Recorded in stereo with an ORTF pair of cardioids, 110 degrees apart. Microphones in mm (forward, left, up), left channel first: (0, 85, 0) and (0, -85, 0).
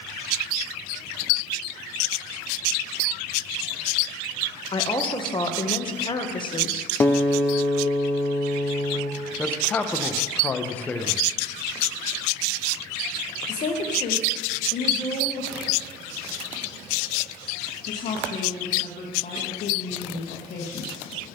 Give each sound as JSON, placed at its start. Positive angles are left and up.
{"t": 4.7, "sound": "a woman speaking", "azimuth_deg": 25, "distance_m": 1.0}
{"t": 7.0, "sound": "a guitar", "azimuth_deg": 10, "distance_m": 1.5}
{"t": 9.4, "sound": "a man speaking", "azimuth_deg": 10, "distance_m": 0.9}
{"t": 13.5, "sound": "a woman speaking", "azimuth_deg": 45, "distance_m": 1.5}
{"t": 17.9, "sound": "a woman speaking", "azimuth_deg": 45, "distance_m": 1.5}